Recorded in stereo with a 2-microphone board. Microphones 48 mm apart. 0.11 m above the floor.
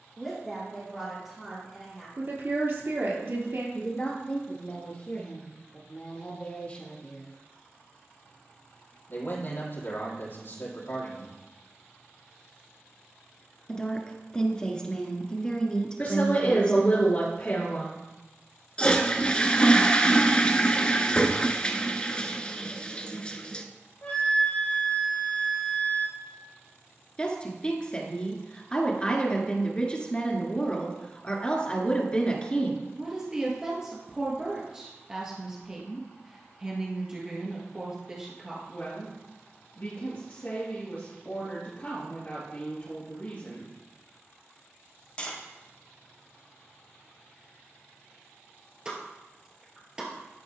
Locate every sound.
0.2 s a woman speaking: centre (ahead or behind), 3 m; by 2.1 s 15° right (ahead or behind), 3.5 m
2.2 s a woman speaking: 55° right (ahead or behind), 2 m
3.8 s a woman speaking: 30° left (ahead or behind), 1.9 m
9.1 s a man speaking: 55° left (ahead or behind), 3 m
13.7 s a woman speaking: 20° left (ahead or behind), 1.2 m
16.0 s a woman speaking: 35° left (ahead or behind), 2 m
18.8 s a toilet flushing: 25° left (ahead or behind), 0.7 m
24.0 s a flute: 35° left (ahead or behind), 2.5 m
27.2 s a woman speaking: 25° left (ahead or behind), 1.4 m
32.9 s a woman speaking: 15° right (ahead or behind), 1.8 m
38.7 s a woman speaking: 35° left (ahead or behind), 3 m
45.2 s tapping: 25° left (ahead or behind), 2.5 m
48.9 s a pop: 20° right (ahead or behind), 2 m